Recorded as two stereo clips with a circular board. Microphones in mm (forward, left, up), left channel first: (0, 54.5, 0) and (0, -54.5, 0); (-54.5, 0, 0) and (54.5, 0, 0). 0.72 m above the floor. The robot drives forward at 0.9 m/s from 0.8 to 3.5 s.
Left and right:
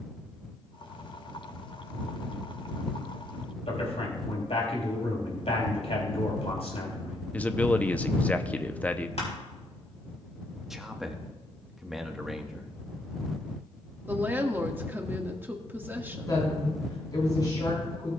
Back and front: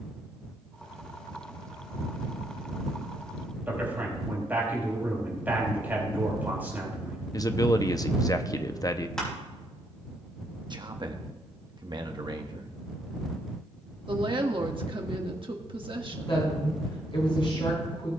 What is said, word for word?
Doctor Frank went back into the room and banged the cabin door upon snapping. His ability as executive, that he... Chop it, commanded a ranger. The landlords come in and took possession. Suddenly, there was a sharp, quick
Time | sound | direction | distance
3.7 | a man speaking | 75° left | 4 m
7.3 | a man speaking | 155° left | 0.5 m
9.2 | crushing | 95° left | 5 m
10.7 | a man speaking | 5° right | 1.1 m
14.1 | a woman speaking | 20° right | 1.4 m
16.3 | a woman speaking | 140° left | 5.5 m